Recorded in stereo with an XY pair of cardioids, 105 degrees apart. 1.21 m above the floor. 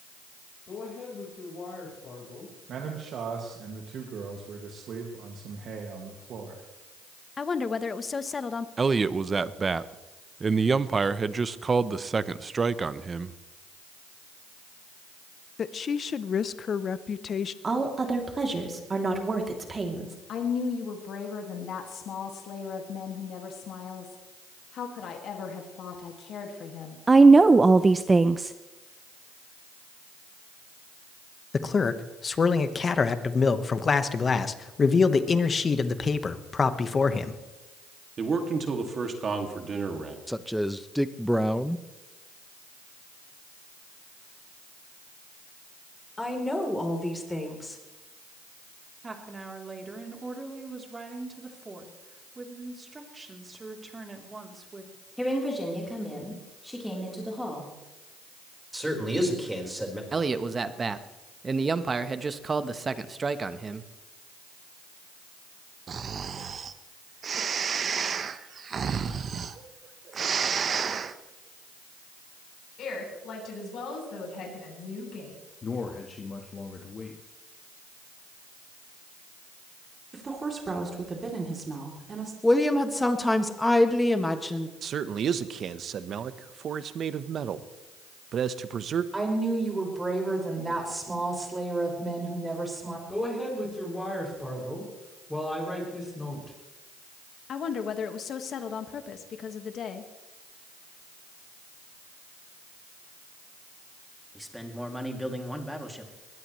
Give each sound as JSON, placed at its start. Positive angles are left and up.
{"t": 0.7, "sound": "a man speaking", "azimuth_deg": 55, "distance_m": 4.5}
{"t": 2.7, "sound": "a man speaking", "azimuth_deg": -65, "distance_m": 2.0}
{"t": 7.4, "sound": "a woman speaking", "azimuth_deg": 30, "distance_m": 1.1}
{"t": 8.8, "sound": "a man speaking", "azimuth_deg": -30, "distance_m": 0.7}
{"t": 15.6, "sound": "a woman speaking", "azimuth_deg": 45, "distance_m": 0.7}
{"t": 17.6, "sound": "a woman speaking", "azimuth_deg": -30, "distance_m": 3.0}
{"t": 20.3, "sound": "a woman speaking", "azimuth_deg": 65, "distance_m": 2.0}
{"t": 27.1, "sound": "a woman speaking", "azimuth_deg": -20, "distance_m": 0.5}
{"t": 31.5, "sound": "a man speaking", "azimuth_deg": 35, "distance_m": 1.2}
{"t": 38.2, "sound": "a man speaking", "azimuth_deg": -40, "distance_m": 2.5}
{"t": 40.3, "sound": "a man speaking", "azimuth_deg": 0, "distance_m": 0.7}
{"t": 46.2, "sound": "a woman speaking", "azimuth_deg": 15, "distance_m": 3.5}
{"t": 49.0, "sound": "a woman speaking", "azimuth_deg": -25, "distance_m": 3.5}
{"t": 55.2, "sound": "a woman speaking", "azimuth_deg": 5, "distance_m": 4.0}
{"t": 58.7, "sound": "a man speaking", "azimuth_deg": -10, "distance_m": 4.5}
{"t": 60.1, "sound": "a man speaking", "azimuth_deg": -30, "distance_m": 1.1}
{"t": 65.9, "sound": "snoring", "azimuth_deg": -45, "distance_m": 0.9}
{"t": 72.8, "sound": "a woman speaking", "azimuth_deg": 65, "distance_m": 9.0}
{"t": 75.6, "sound": "a man speaking", "azimuth_deg": 40, "distance_m": 1.5}
{"t": 80.1, "sound": "a woman speaking", "azimuth_deg": -30, "distance_m": 3.0}
{"t": 82.4, "sound": "a woman speaking", "azimuth_deg": 10, "distance_m": 1.8}
{"t": 84.8, "sound": "a man speaking", "azimuth_deg": -55, "distance_m": 1.0}
{"t": 89.1, "sound": "a woman speaking", "azimuth_deg": -20, "distance_m": 5.5}
{"t": 93.1, "sound": "a man speaking", "azimuth_deg": 10, "distance_m": 6.5}
{"t": 97.5, "sound": "a woman speaking", "azimuth_deg": 60, "distance_m": 1.6}
{"t": 104.3, "sound": "a man speaking", "azimuth_deg": 0, "distance_m": 2.5}